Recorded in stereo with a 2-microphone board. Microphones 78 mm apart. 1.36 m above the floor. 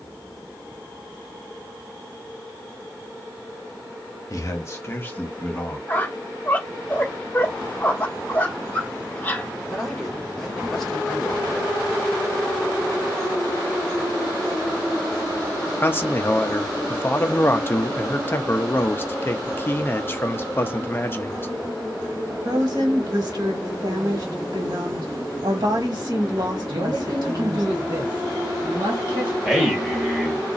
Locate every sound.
4.3 s a man speaking: 45° left (ahead or behind), 0.9 m; by 5.8 s 20° left (ahead or behind), 1.8 m
5.9 s a squeak: 20° left (ahead or behind), 0.9 m
9.7 s a man speaking: 5° left (ahead or behind), 1.4 m
15.8 s a man speaking: 25° left (ahead or behind), 0.5 m
22.4 s a woman speaking: 65° right (ahead or behind), 1.2 m
26.7 s a man speaking: 50° right (ahead or behind), 1.5 m
29.4 s a man speaking: 5° right (ahead or behind), 1.2 m